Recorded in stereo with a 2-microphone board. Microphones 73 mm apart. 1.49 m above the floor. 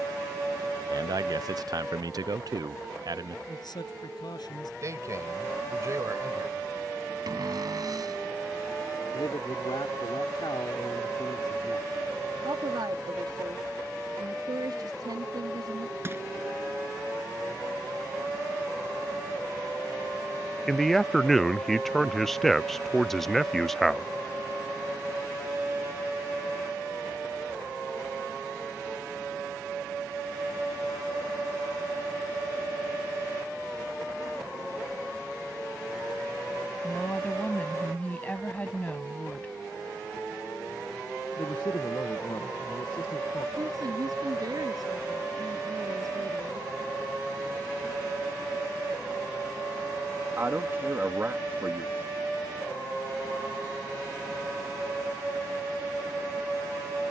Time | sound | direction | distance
0.9 | a man speaking | 60° right (ahead or behind) | ?
3.5 | a man speaking | 70° left (ahead or behind) | ?
4.8 | a man speaking | 45° right (ahead or behind) | ?
7.3 | a cupboard door | 60° right (ahead or behind) | ?
9.1 | a man speaking | 85° left | ?
12.4 | a woman speaking | 70° right (ahead or behind) | ?
16.0 | crushing | 30° right (ahead or behind) | ?
20.7 | a man speaking | 5° left (ahead or behind) | ?
36.8 | a woman speaking | 20° left (ahead or behind) | ?
41.4 | a man speaking | 75° left (ahead or behind) | ?
43.6 | a woman speaking | 60° right (ahead or behind) | ?
50.4 | a man speaking | 30° right (ahead or behind) | ?